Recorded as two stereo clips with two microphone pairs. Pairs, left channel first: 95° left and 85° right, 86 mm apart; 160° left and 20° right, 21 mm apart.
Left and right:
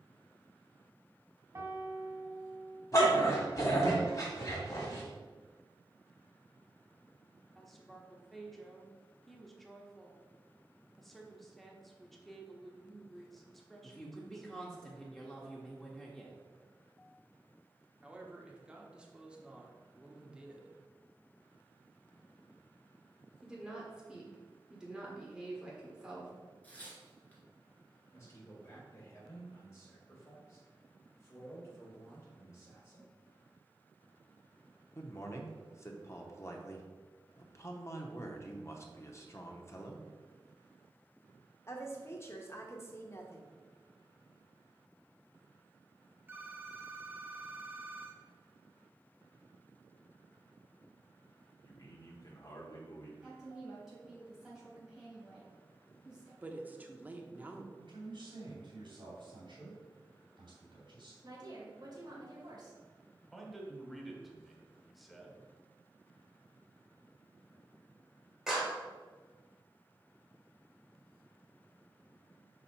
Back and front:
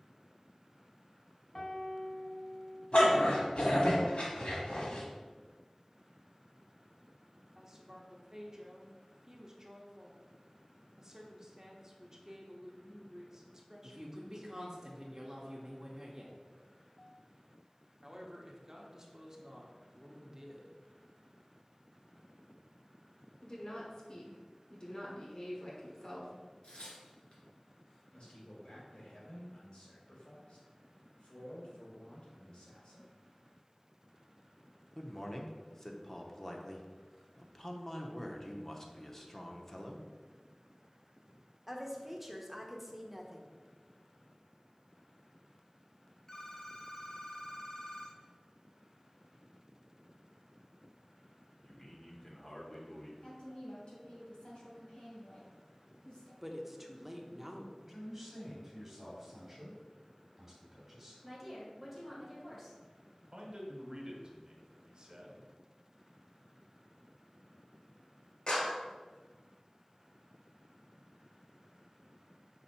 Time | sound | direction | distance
1.6 | a piano | 140° right | 1.1 m
2.9 | a dog barking | 145° left | 1.6 m
7.5 | a woman speaking | 5° left | 0.9 m
13.8 | a woman speaking | 20° left | 0.9 m
18.0 | a man speaking | 20° right | 0.9 m
23.4 | a woman speaking | 160° right | 1.3 m
26.6 | tearing paper | 170° left | 2 m
28.1 | a man speaking | 150° left | 2.5 m
35.0 | a man speaking | 105° left | 0.8 m
41.7 | a woman speaking | 50° left | 0.9 m
46.3 | a phone ringing | 140° right | 0.6 m
51.6 | a man speaking | 120° left | 1.1 m
53.2 | a woman speaking | 165° right | 3 m
56.4 | a woman speaking | 70° right | 0.7 m
57.8 | a man speaking | 95° right | 2.5 m
61.2 | a woman speaking | 115° right | 2 m
63.3 | a man speaking | 5° left | 1.2 m
68.5 | a clap | 170° right | 1.8 m